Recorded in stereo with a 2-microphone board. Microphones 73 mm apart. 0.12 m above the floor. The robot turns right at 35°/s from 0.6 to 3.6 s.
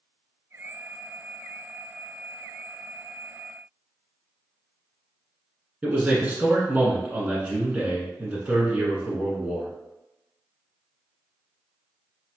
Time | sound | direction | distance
5.8 | a man speaking | 20° right (ahead or behind) | 1.1 m